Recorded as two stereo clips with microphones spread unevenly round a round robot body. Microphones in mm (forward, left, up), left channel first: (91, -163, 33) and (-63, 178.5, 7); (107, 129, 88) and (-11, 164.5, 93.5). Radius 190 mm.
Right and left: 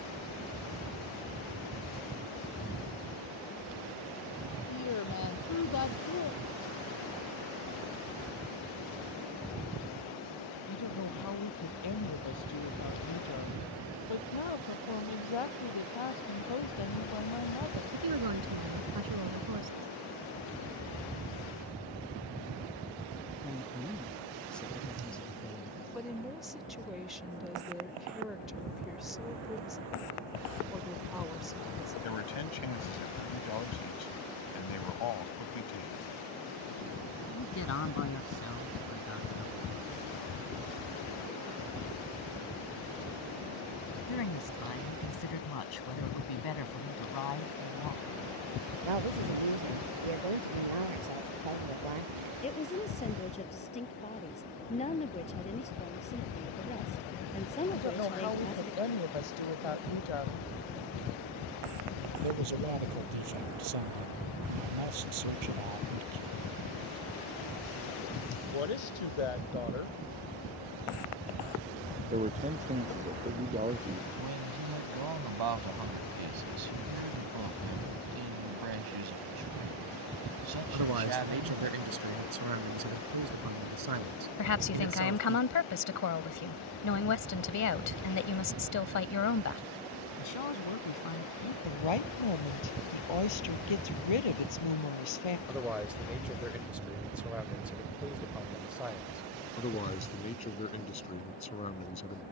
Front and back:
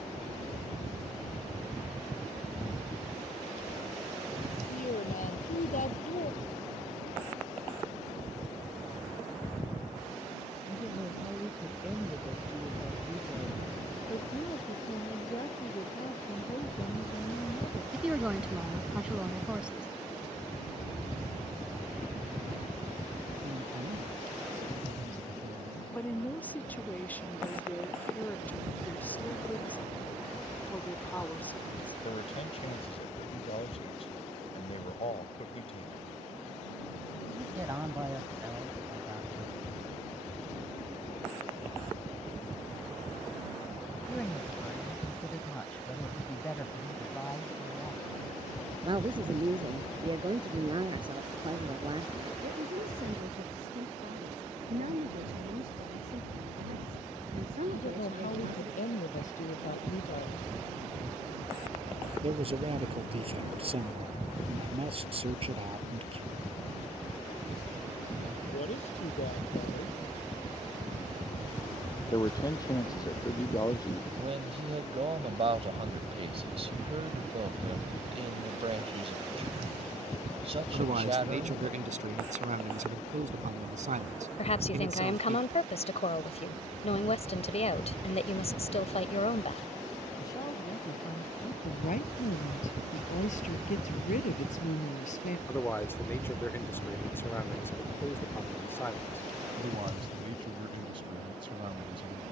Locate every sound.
4.7 s a woman speaking: 20° right
10.7 s a woman speaking: 110° right
14.1 s a woman speaking: 90° right
17.9 s a woman speaking: 80° left
23.4 s a woman speaking: 155° right
25.9 s a woman speaking: 35° left
32.0 s a man speaking: 45° right
37.3 s a man speaking: 120° right
44.1 s a woman speaking: 95° right
48.9 s a woman speaking: 115° left
52.4 s a woman speaking: 140° right
57.7 s a woman speaking: 50° right
62.2 s a man speaking: 125° left
68.4 s a woman speaking: 60° right
72.1 s a man speaking: 40° left
74.2 s a man speaking: 125° left
80.7 s a man speaking: 150° left
84.4 s a woman speaking: 25° right
90.2 s a man speaking: 80° right
91.6 s a woman speaking: 50° right
95.5 s a man speaking: 35° left
99.6 s a man speaking: 140° right